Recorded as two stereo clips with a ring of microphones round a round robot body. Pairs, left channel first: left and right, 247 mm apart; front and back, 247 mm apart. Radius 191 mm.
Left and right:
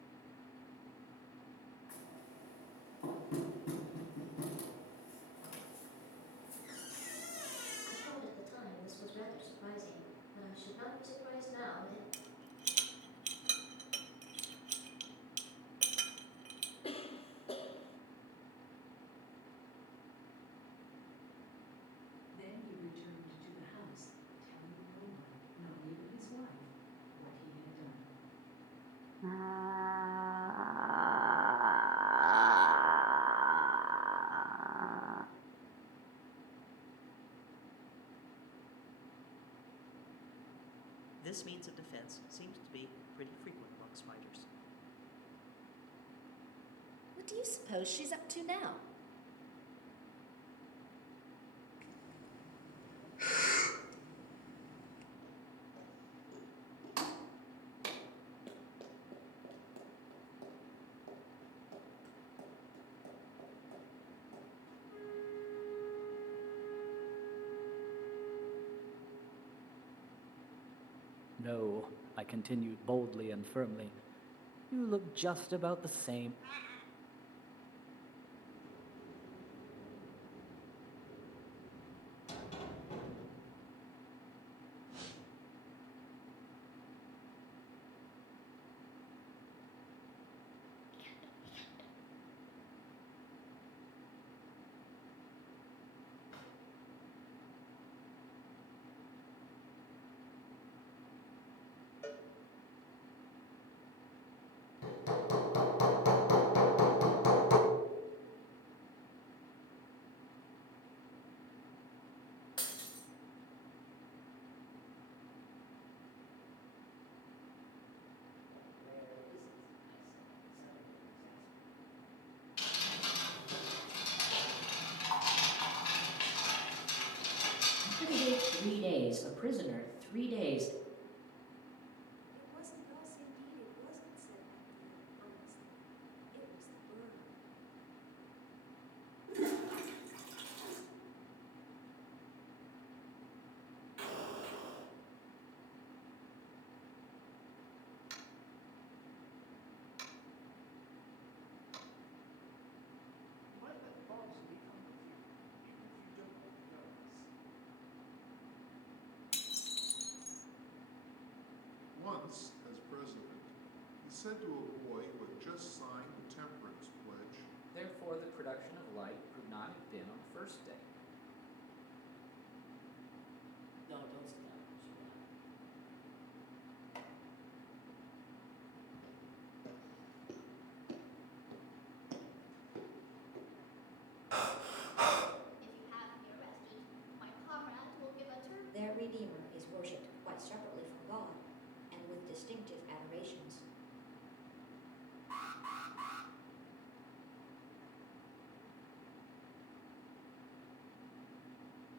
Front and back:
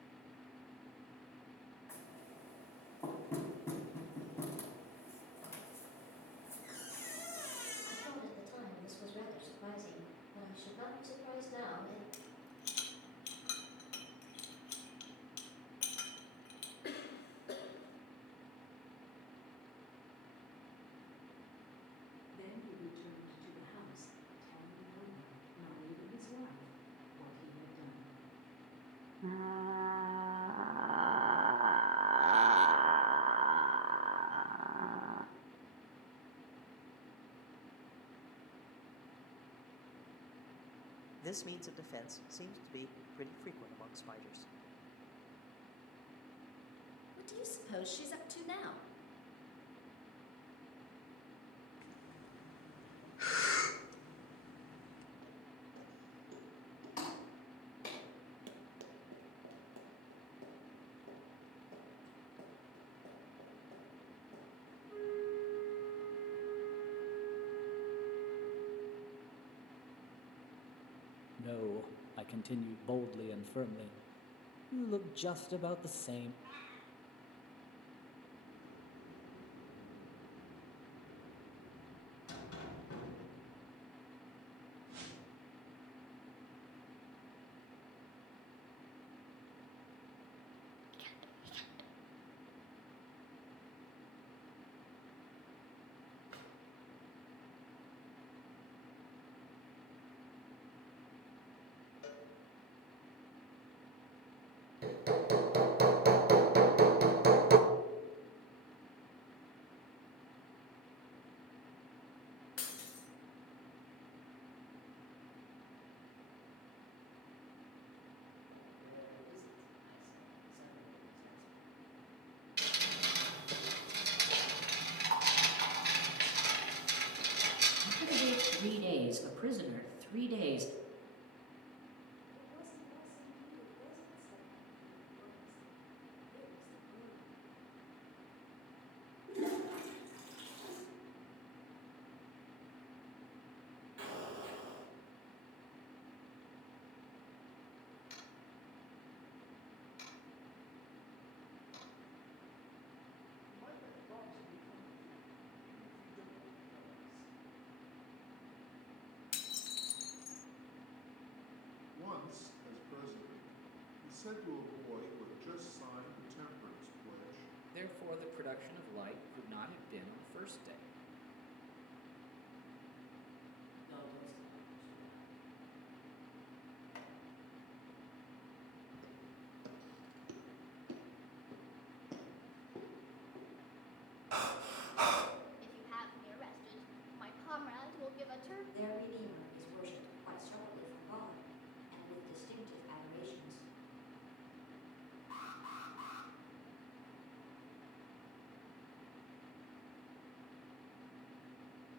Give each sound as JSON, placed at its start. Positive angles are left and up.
{"t": 1.9, "sound": "knocking", "azimuth_deg": 80, "distance_m": 5.0}
{"t": 7.8, "sound": "a woman speaking", "azimuth_deg": 70, "distance_m": 6.5}
{"t": 12.1, "sound": "a rattle", "azimuth_deg": -30, "distance_m": 1.1}
{"t": 16.8, "sound": "a cough", "azimuth_deg": 30, "distance_m": 0.6}
{"t": 22.3, "sound": "a woman speaking", "azimuth_deg": 70, "distance_m": 3.5}
{"t": 29.2, "sound": "frying", "azimuth_deg": -150, "distance_m": 0.5}
{"t": 41.2, "sound": "a man speaking", "azimuth_deg": 75, "distance_m": 0.8}
{"t": 47.2, "sound": "a woman speaking", "azimuth_deg": -35, "distance_m": 1.3}
{"t": 51.8, "sound": "breathing", "azimuth_deg": 35, "distance_m": 1.5}
{"t": 55.1, "sound": "footsteps", "azimuth_deg": 140, "distance_m": 4.5}
{"t": 57.0, "sound": "a clap", "azimuth_deg": -65, "distance_m": 3.0}
{"t": 58.5, "sound": "running footsteps", "azimuth_deg": -175, "distance_m": 1.1}
{"t": 64.9, "sound": "a flute", "azimuth_deg": 100, "distance_m": 4.0}
{"t": 71.4, "sound": "a man speaking", "azimuth_deg": -10, "distance_m": 0.5}
{"t": 76.4, "sound": "a cat meowing", "azimuth_deg": -100, "distance_m": 1.0}
{"t": 78.4, "sound": "a sliding door", "azimuth_deg": 30, "distance_m": 5.0}
{"t": 84.9, "sound": "a whoosh", "azimuth_deg": -160, "distance_m": 3.5}
{"t": 90.9, "sound": "whispering", "azimuth_deg": 155, "distance_m": 1.1}
{"t": 96.3, "sound": "a drawer", "azimuth_deg": 145, "distance_m": 2.0}
{"t": 102.0, "sound": "a cowbell", "azimuth_deg": 10, "distance_m": 1.8}
{"t": 104.8, "sound": "hammering", "azimuth_deg": 130, "distance_m": 1.1}
{"t": 112.6, "sound": "breaking glass", "azimuth_deg": 20, "distance_m": 3.0}
{"t": 118.5, "sound": "a man speaking", "azimuth_deg": 145, "distance_m": 6.5}
{"t": 122.6, "sound": "dripping", "azimuth_deg": 130, "distance_m": 1.8}
{"t": 127.8, "sound": "a man speaking", "azimuth_deg": 180, "distance_m": 1.8}
{"t": 132.3, "sound": "a woman speaking", "azimuth_deg": -80, "distance_m": 2.5}
{"t": 139.3, "sound": "a toilet flushing", "azimuth_deg": -110, "distance_m": 4.0}
{"t": 144.0, "sound": "an explosion", "azimuth_deg": -125, "distance_m": 2.5}
{"t": 148.1, "sound": "tapping", "azimuth_deg": -60, "distance_m": 4.0}
{"t": 153.5, "sound": "a woman speaking", "azimuth_deg": -85, "distance_m": 1.6}
{"t": 159.3, "sound": "dishes clattering", "azimuth_deg": 20, "distance_m": 0.6}
{"t": 161.9, "sound": "a man speaking", "azimuth_deg": -115, "distance_m": 1.7}
{"t": 167.7, "sound": "a man speaking", "azimuth_deg": 160, "distance_m": 1.2}
{"t": 173.9, "sound": "a man speaking", "azimuth_deg": -30, "distance_m": 6.0}
{"t": 176.9, "sound": "chopping", "azimuth_deg": 30, "distance_m": 3.0}
{"t": 178.9, "sound": "footsteps", "azimuth_deg": 140, "distance_m": 2.5}
{"t": 184.3, "sound": "breathing", "azimuth_deg": -145, "distance_m": 1.1}
{"t": 185.6, "sound": "a woman speaking", "azimuth_deg": 85, "distance_m": 1.6}
{"t": 188.7, "sound": "a woman speaking", "azimuth_deg": -30, "distance_m": 4.5}
{"t": 195.3, "sound": "an alarm", "azimuth_deg": -10, "distance_m": 5.0}